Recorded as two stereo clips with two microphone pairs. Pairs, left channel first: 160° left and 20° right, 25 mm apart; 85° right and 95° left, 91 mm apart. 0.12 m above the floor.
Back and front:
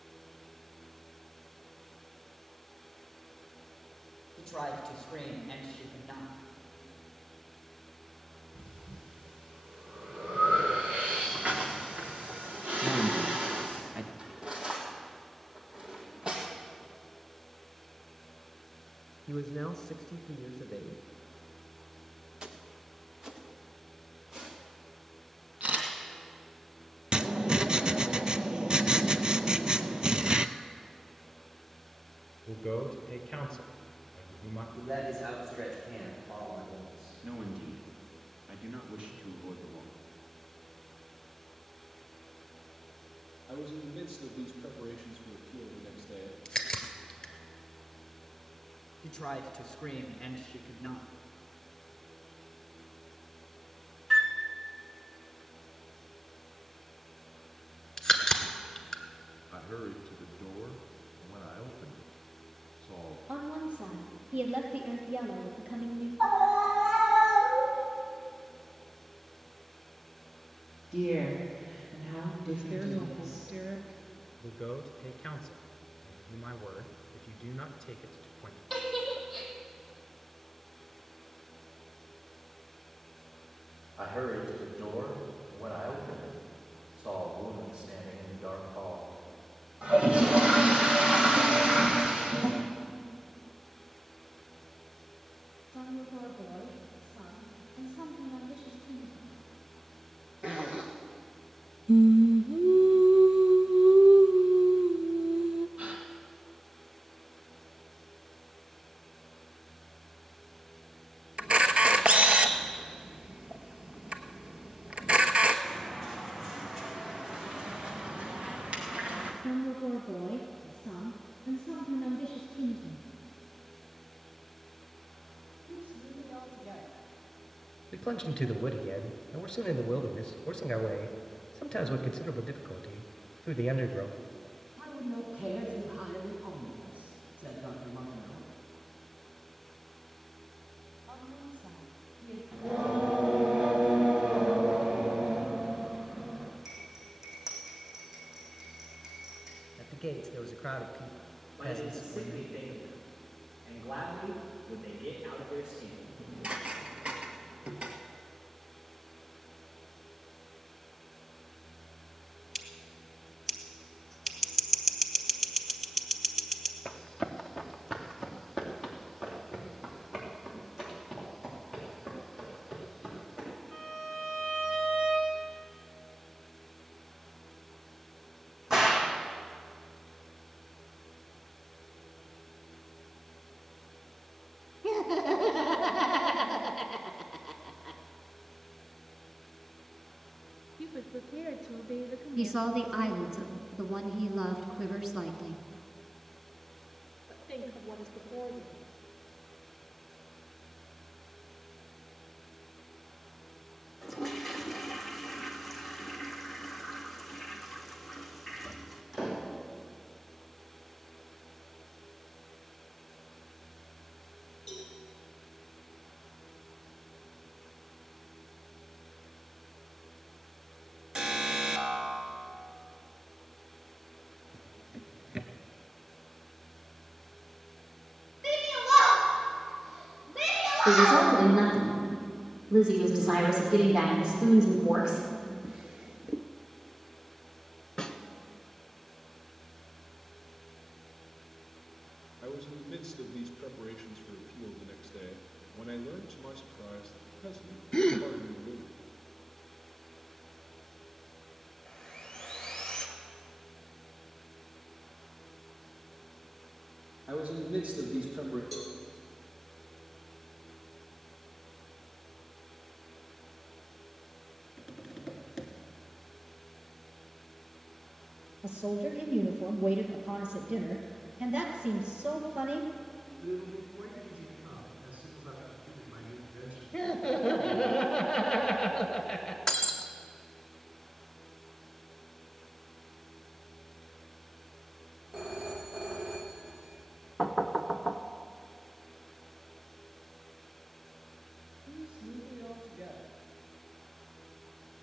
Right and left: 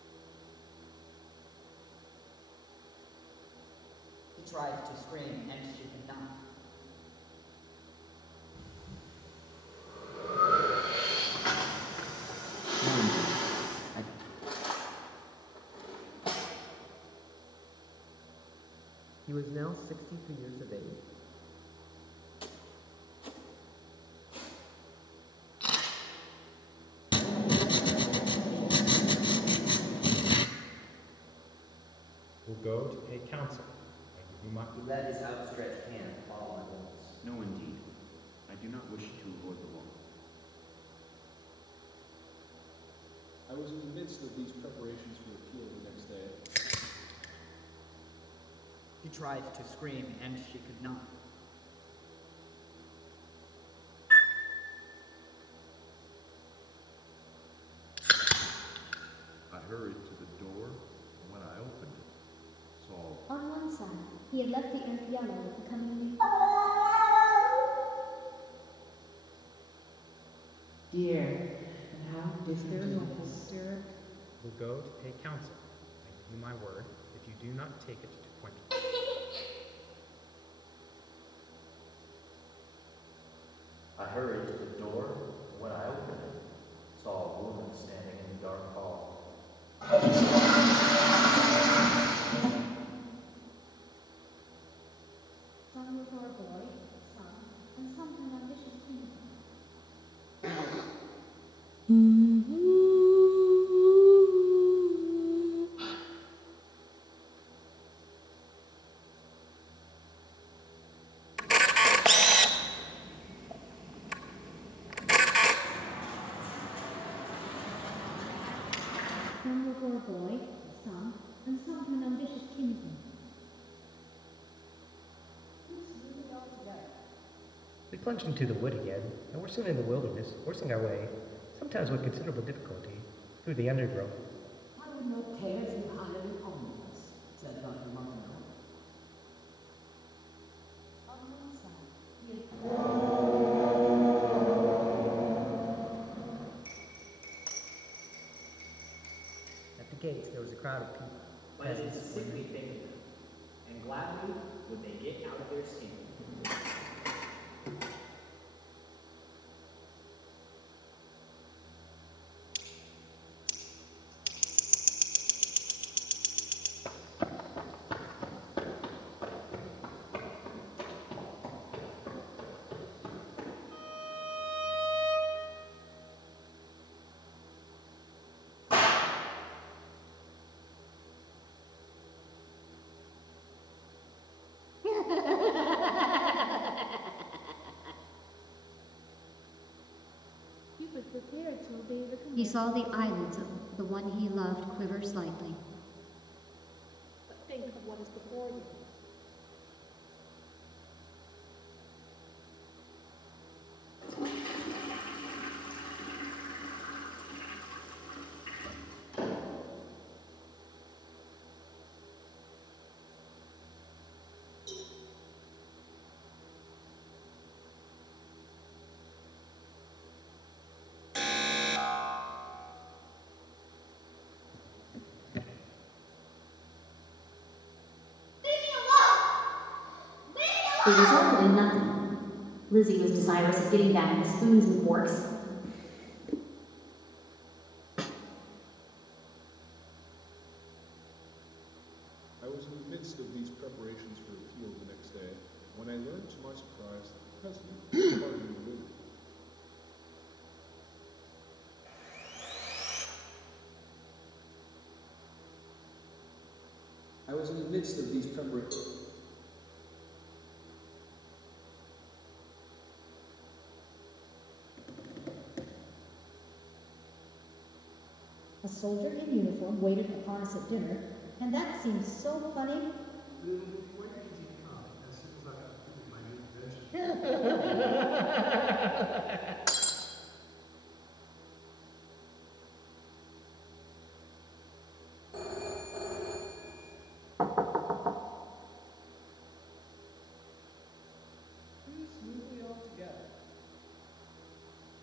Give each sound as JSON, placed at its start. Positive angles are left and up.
{"t": 4.4, "sound": "a man speaking", "azimuth_deg": -125, "distance_m": 4.0}
{"t": 8.6, "sound": "breathing", "azimuth_deg": -35, "distance_m": 3.5}
{"t": 11.1, "sound": "breathing", "azimuth_deg": -45, "distance_m": 4.5}
{"t": 12.8, "sound": "a man speaking", "azimuth_deg": -55, "distance_m": 1.8}
{"t": 14.2, "sound": "cutlery clinking", "azimuth_deg": -80, "distance_m": 3.0}
{"t": 19.3, "sound": "a man speaking", "azimuth_deg": 115, "distance_m": 1.2}
{"t": 22.4, "sound": "footsteps", "azimuth_deg": -80, "distance_m": 2.0}
{"t": 25.6, "sound": "a camera shutter", "azimuth_deg": -15, "distance_m": 3.0}
{"t": 27.1, "sound": "writing", "azimuth_deg": -70, "distance_m": 0.5}
{"t": 32.5, "sound": "a man speaking", "azimuth_deg": -135, "distance_m": 2.0}
{"t": 34.8, "sound": "a man speaking", "azimuth_deg": -110, "distance_m": 6.0}
{"t": 37.2, "sound": "a man speaking", "azimuth_deg": -30, "distance_m": 2.5}
{"t": 43.5, "sound": "a man speaking", "azimuth_deg": -100, "distance_m": 3.0}
{"t": 46.5, "sound": "a crack", "azimuth_deg": -145, "distance_m": 1.7}
{"t": 49.0, "sound": "a man speaking", "azimuth_deg": -160, "distance_m": 1.3}
{"t": 54.1, "sound": "a flute", "azimuth_deg": -105, "distance_m": 0.9}
{"t": 58.0, "sound": "a crack", "azimuth_deg": -150, "distance_m": 1.6}
{"t": 59.5, "sound": "a man speaking", "azimuth_deg": 175, "distance_m": 1.6}
{"t": 63.3, "sound": "a woman speaking", "azimuth_deg": -40, "distance_m": 3.0}
{"t": 66.2, "sound": "a scream", "azimuth_deg": -100, "distance_m": 4.5}
{"t": 70.9, "sound": "a woman speaking", "azimuth_deg": -105, "distance_m": 2.5}
{"t": 72.5, "sound": "a woman speaking", "azimuth_deg": -55, "distance_m": 2.5}
{"t": 74.4, "sound": "a man speaking", "azimuth_deg": -155, "distance_m": 1.3}
{"t": 78.7, "sound": "a giggle", "azimuth_deg": -115, "distance_m": 2.5}
{"t": 84.0, "sound": "a man speaking", "azimuth_deg": -80, "distance_m": 6.0}
{"t": 89.8, "sound": "a toilet flushing", "azimuth_deg": -50, "distance_m": 4.0}
{"t": 95.7, "sound": "a woman speaking", "azimuth_deg": -90, "distance_m": 6.0}
{"t": 100.4, "sound": "a zipper", "azimuth_deg": -60, "distance_m": 3.5}
{"t": 101.9, "sound": "singing", "azimuth_deg": 15, "distance_m": 0.7}
{"t": 105.8, "sound": "a gasp", "azimuth_deg": -10, "distance_m": 2.5}
{"t": 111.4, "sound": "a camera shutter", "azimuth_deg": 5, "distance_m": 1.0}
{"t": 115.6, "sound": "footsteps", "azimuth_deg": -110, "distance_m": 4.0}
{"t": 119.4, "sound": "a woman speaking", "azimuth_deg": -155, "distance_m": 2.0}
{"t": 125.6, "sound": "a woman speaking", "azimuth_deg": -30, "distance_m": 4.0}
{"t": 127.9, "sound": "a man speaking", "azimuth_deg": -150, "distance_m": 1.7}
{"t": 134.8, "sound": "a man speaking", "azimuth_deg": -30, "distance_m": 5.0}
{"t": 141.1, "sound": "a woman speaking", "azimuth_deg": -40, "distance_m": 5.5}
{"t": 142.5, "sound": "singing", "azimuth_deg": -55, "distance_m": 2.0}
{"t": 146.7, "sound": "cutlery clinking", "azimuth_deg": -90, "distance_m": 4.0}
{"t": 149.8, "sound": "a man speaking", "azimuth_deg": 125, "distance_m": 1.1}
{"t": 151.6, "sound": "a man speaking", "azimuth_deg": -80, "distance_m": 7.0}
{"t": 156.0, "sound": "dishes clattering", "azimuth_deg": -30, "distance_m": 1.8}
{"t": 162.6, "sound": "scissors", "azimuth_deg": 75, "distance_m": 1.3}
{"t": 166.8, "sound": "running footsteps", "azimuth_deg": -130, "distance_m": 1.3}
{"t": 173.7, "sound": "a violin", "azimuth_deg": -95, "distance_m": 3.5}
{"t": 178.7, "sound": "a gunshot", "azimuth_deg": -90, "distance_m": 2.0}
{"t": 184.8, "sound": "laughter", "azimuth_deg": 70, "distance_m": 1.2}
{"t": 190.8, "sound": "a woman speaking", "azimuth_deg": -110, "distance_m": 1.8}
{"t": 192.4, "sound": "a woman speaking", "azimuth_deg": 20, "distance_m": 1.5}
{"t": 197.3, "sound": "a woman speaking", "azimuth_deg": -130, "distance_m": 1.9}
{"t": 204.0, "sound": "a toilet flushing", "azimuth_deg": -115, "distance_m": 1.4}
{"t": 209.1, "sound": "a door slam", "azimuth_deg": -100, "distance_m": 6.0}
{"t": 214.7, "sound": "a cowbell", "azimuth_deg": -135, "distance_m": 4.0}
{"t": 221.2, "sound": "an alarm", "azimuth_deg": 0, "distance_m": 1.5}
{"t": 224.5, "sound": "a drawer", "azimuth_deg": -85, "distance_m": 0.8}
{"t": 228.4, "sound": "a shout", "azimuth_deg": -105, "distance_m": 3.0}
{"t": 230.8, "sound": "a woman speaking", "azimuth_deg": -85, "distance_m": 6.0}
{"t": 235.6, "sound": "a drawer", "azimuth_deg": 0, "distance_m": 1.2}
{"t": 238.0, "sound": "a snare drum", "azimuth_deg": 170, "distance_m": 1.2}
{"t": 242.4, "sound": "a man speaking", "azimuth_deg": 70, "distance_m": 1.3}
{"t": 247.9, "sound": "a gasp", "azimuth_deg": 110, "distance_m": 1.0}
{"t": 251.8, "sound": "sawing", "azimuth_deg": -145, "distance_m": 1.9}
{"t": 257.3, "sound": "a man speaking", "azimuth_deg": -60, "distance_m": 5.0}
{"t": 258.7, "sound": "a cowbell", "azimuth_deg": -115, "distance_m": 2.5}
{"t": 264.8, "sound": "tapping", "azimuth_deg": -110, "distance_m": 1.6}
{"t": 268.6, "sound": "a woman speaking", "azimuth_deg": -60, "distance_m": 3.0}
{"t": 273.4, "sound": "a man speaking", "azimuth_deg": -35, "distance_m": 6.0}
{"t": 276.9, "sound": "laughter", "azimuth_deg": 130, "distance_m": 1.4}
{"t": 279.7, "sound": "breaking glass", "azimuth_deg": -135, "distance_m": 1.1}
{"t": 285.3, "sound": "a phone ringing", "azimuth_deg": -90, "distance_m": 2.5}
{"t": 287.4, "sound": "knocking", "azimuth_deg": 90, "distance_m": 0.8}
{"t": 291.9, "sound": "a woman speaking", "azimuth_deg": 0, "distance_m": 2.0}